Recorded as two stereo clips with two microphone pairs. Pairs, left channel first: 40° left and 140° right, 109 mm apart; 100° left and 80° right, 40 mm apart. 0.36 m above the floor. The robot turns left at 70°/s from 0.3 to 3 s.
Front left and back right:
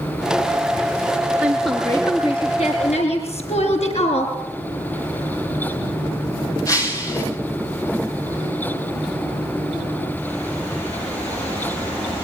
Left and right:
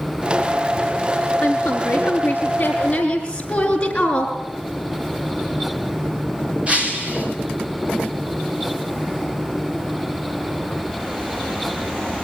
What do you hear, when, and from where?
1.4 s a woman speaking: 145° left, 5 m; by 4.3 s 35° left, 5 m
6.7 s breaking glass: 20° right, 4.5 m